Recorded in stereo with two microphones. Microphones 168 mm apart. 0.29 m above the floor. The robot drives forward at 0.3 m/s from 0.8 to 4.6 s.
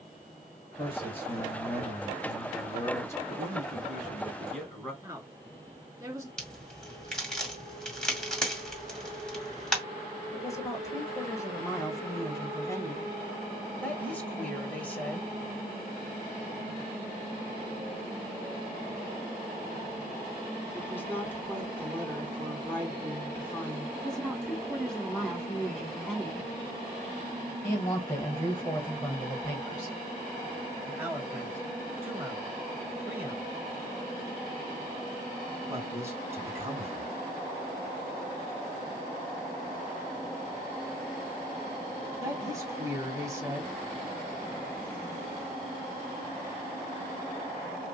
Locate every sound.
0.8 s a man speaking: 15° left (ahead or behind), 1.9 m; by 3.1 s 20° left (ahead or behind), 1.5 m
3.2 s a man speaking: centre (ahead or behind), 2.5 m
5.0 s a woman speaking: 20° right (ahead or behind), 2.5 m
6.4 s a crack: 5° left (ahead or behind), 1.9 m
10.3 s a woman speaking: 20° left (ahead or behind), 1.4 m
13.8 s a woman speaking: 10° left (ahead or behind), 1.0 m
20.7 s a woman speaking: 15° left (ahead or behind), 2.5 m
23.9 s a woman speaking: 5° left (ahead or behind), 1.8 m
27.6 s a woman speaking: 25° left (ahead or behind), 1.3 m
30.8 s a man speaking: 15° right (ahead or behind), 1.8 m
35.7 s a man speaking: 15° right (ahead or behind), 2.5 m
42.2 s a woman speaking: 20° right (ahead or behind), 1.6 m